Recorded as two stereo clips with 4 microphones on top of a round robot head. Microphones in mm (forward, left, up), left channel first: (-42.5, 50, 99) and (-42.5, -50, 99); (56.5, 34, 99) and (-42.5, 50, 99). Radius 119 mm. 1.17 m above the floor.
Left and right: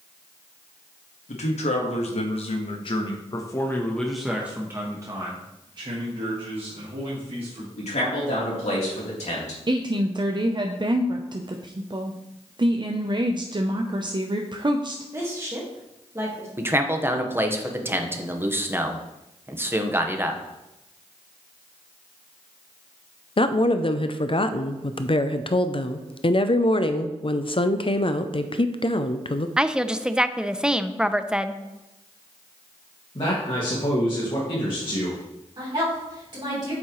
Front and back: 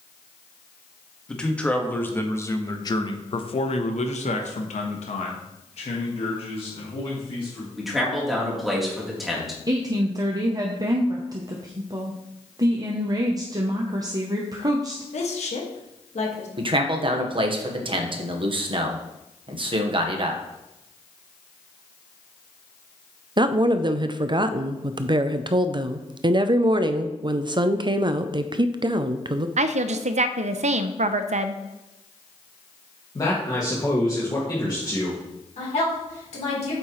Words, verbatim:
The two travelers then resumed their journey, performing religious acts from time to time, chanting dirges and holding feasts for... We trampled down a place for the tent. eighteen thirty had bankrupted the people. The enraged democracy reproached this ship like this. We trampled down a place for the tent in the loose snow, and soon got it up. Not one of them had forgotten what the bear had told them, and every morning, when the sun came out, they peeped down to look. I feel just exactly the same, Robert said. That, I suppose, is what interests you. A help to my dear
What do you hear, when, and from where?
1.3 s a man speaking: 75° left, 1.7 m; by 7.7 s 55° right, 2.5 m
7.8 s a man speaking: 85° left, 3.5 m
9.7 s a woman speaking: 135° right, 0.8 m
15.1 s a woman speaking: 20° right, 1.8 m
16.6 s a man speaking: 155° right, 1.2 m
23.4 s a woman speaking: 125° left, 0.6 m
29.6 s a woman speaking: 175° right, 0.5 m
33.1 s a man speaking: 45° left, 2 m
35.6 s a woman speaking: 35° right, 3.5 m